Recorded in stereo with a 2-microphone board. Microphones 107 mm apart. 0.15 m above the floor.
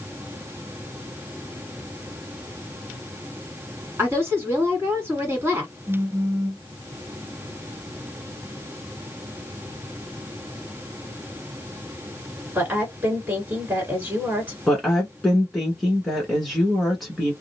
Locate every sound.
4.0 s a woman speaking: 25° right (ahead or behind), 1.7 m
5.9 s a phone buzzing: 30° right (ahead or behind), 1.9 m
12.6 s a woman speaking: 20° right (ahead or behind), 2 m
14.7 s a woman speaking: centre (ahead or behind), 1.3 m